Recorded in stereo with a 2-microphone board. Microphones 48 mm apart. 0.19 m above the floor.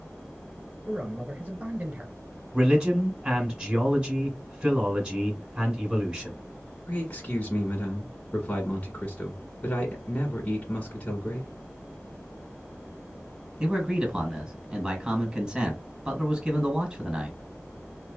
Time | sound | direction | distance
0.9 | a man speaking | 30° right (ahead or behind) | 2.5 m
2.5 | a man speaking | 20° right (ahead or behind) | 2 m
6.9 | a man speaking | 25° left (ahead or behind) | 1.4 m
13.6 | a man speaking | 15° right (ahead or behind) | 1.7 m